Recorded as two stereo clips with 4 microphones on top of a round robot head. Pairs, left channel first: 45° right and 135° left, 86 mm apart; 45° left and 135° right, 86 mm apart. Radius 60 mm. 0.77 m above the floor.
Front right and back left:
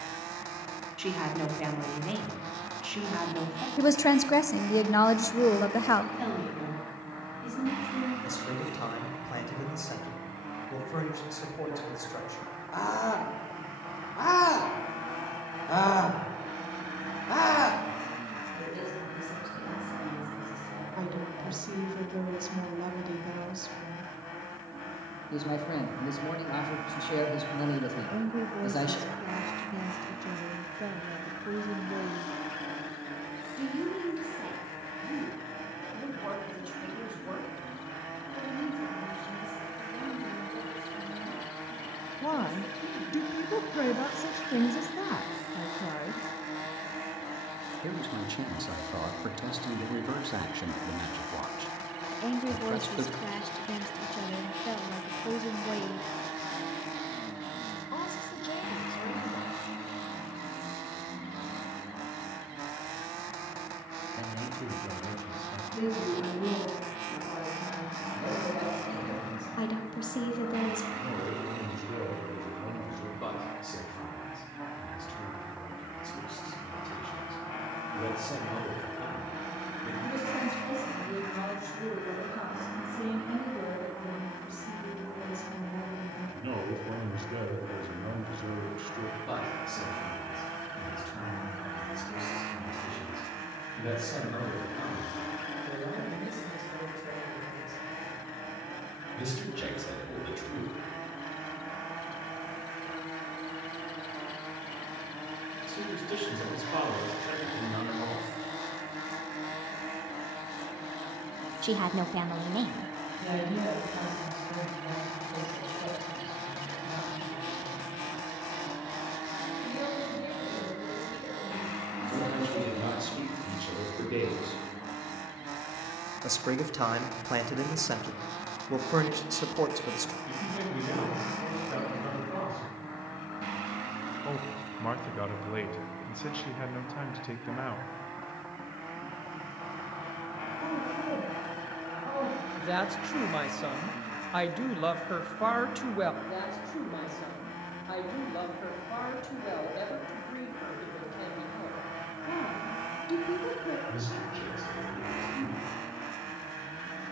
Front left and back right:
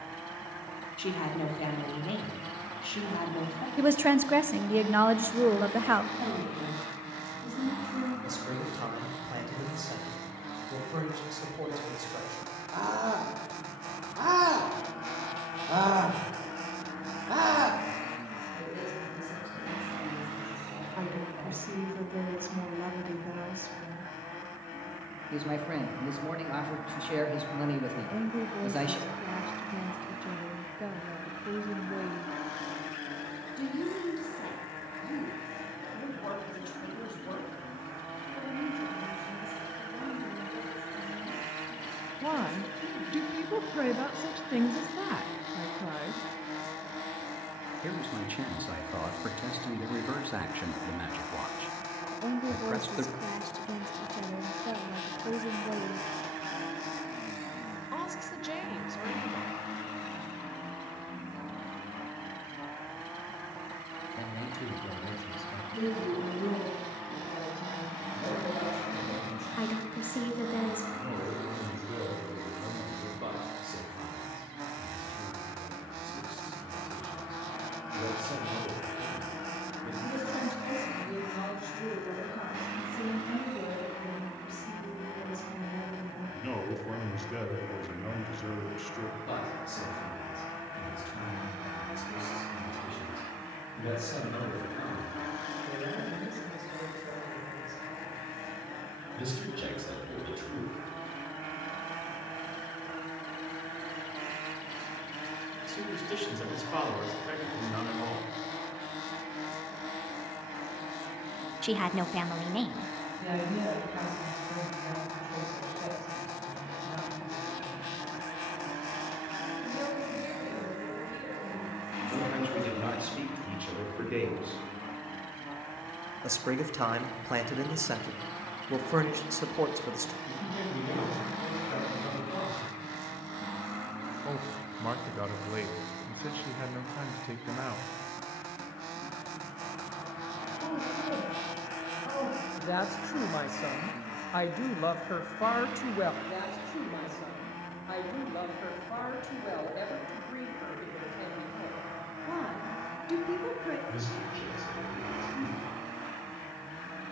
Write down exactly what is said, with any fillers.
She had no family name. She had no friend. He was transgressing the acknowledged rule of the house. Tell me, Blake, isn't it true? A spring of time, planted in the center, will furnish the supports for the structure. Ah! Ah! Ah! Ah! There is no such thing as silence, Missus Smith. I don't perceive that there is more levity than elsewhere. He's my friend, and this morning offered to share his money with me. Angry voices I sh- clashed against each other and fell like a poisoned wave. Do you mean to say, you, your work as a trader's work? What an indignation is such a wandering voice from your lips. Why do people pray about such things as that? I cried. Here was my chance, I thought, for testing the reverse action of the magic watch. The angry I voices the... clashed against each other and fell like a poisoned wave. Ask Sir James or English. And nature's no riches. Give you my will, replied Time. Never without consequence. I don't perceive that there is... No, instead, there is no answer but, said Hines. His tears wiped out Six's hesitations. Let some other come. He was transgressing the acknowledged rule of the house, and saying anywhere that one would perceive that there is more levity than... No, for instead, there was an undeserved strip. But, said Hines, in his turn wiping out Six's hesitations, let some other come. Your love of innocence is very terrible, Jackson. Mister Jackson told the truth. The superstitions of his followers attracted him none at all. She had no family name. The idea of crossing a spring and having to trace our steps seems to me not to be entertaining. Leo was a dear Leo who had defeated Hermes. Sometimes we did not speak to each other for days. A sprig of thyme, planted in the center, will furnish supports for the structure. If you take me down, what's the doubt we'll never cross? Oh, Martha got up late and said she had no time to take them out. Oh, good. Oh, that's true, my son. I do love her far too well. That's true, my son. I do love her far too well ever to grieve her if it can be helped. Why do people pray? Mister Jackson told the truth.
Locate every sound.
1.0 s a woman speaking: 50° left, 1.6 m
3.8 s a woman speaking: 80° right, 0.6 m
6.1 s a woman speaking: 135° right, 2 m
8.2 s a man speaking: 95° right, 2 m
12.7 s a scream: 95° right, 1.8 m
18.5 s a woman speaking: 170° left, 5 m
20.9 s a woman speaking: 160° left, 1.3 m
25.3 s a man speaking: 60° right, 1.3 m
28.0 s a woman speaking: 155° left, 0.5 m
33.6 s a woman speaking: 60° left, 1.6 m
38.3 s a woman speaking: 170° left, 3 m
42.2 s a woman speaking: 65° right, 0.7 m
47.8 s a man speaking: 155° left, 0.8 m
52.1 s a woman speaking: 120° right, 0.7 m
57.9 s a woman speaking: 45° right, 0.9 m
64.2 s a man speaking: 90° left, 1.4 m
65.7 s a woman speaking: 20° left, 7 m
68.1 s a man speaking: 95° left, 4.5 m
69.6 s a woman speaking: 20° right, 1.3 m
70.9 s a man speaking: 170° left, 2.5 m
73.2 s a man speaking: 125° right, 2 m
80.0 s a woman speaking: 20° left, 6.5 m
84.0 s a woman speaking: 20° left, 4.5 m
86.3 s a man speaking: 135° left, 1.5 m
89.3 s a man speaking: 40° left, 5.5 m
95.7 s a man speaking: straight behind, 3.5 m
99.2 s a man speaking: 140° right, 4 m
105.7 s a man speaking: 140° left, 2.5 m
111.6 s a woman speaking: 135° left, 0.5 m
113.2 s a woman speaking: 165° left, 5 m
119.6 s a woman speaking: 165° left, 5 m
122.1 s a man speaking: 150° left, 2.5 m
126.2 s a man speaking: 175° left, 0.8 m
130.2 s a man speaking: 75° left, 5.5 m
134.2 s a man speaking: 100° right, 1.0 m
140.6 s a woman speaking: 75° left, 5 m
142.6 s a woman speaking: 55° left, 0.6 m
146.2 s a woman speaking: 5° right, 2.0 m
152.2 s a woman speaking: 50° right, 1.6 m
153.9 s a man speaking: 90° left, 5 m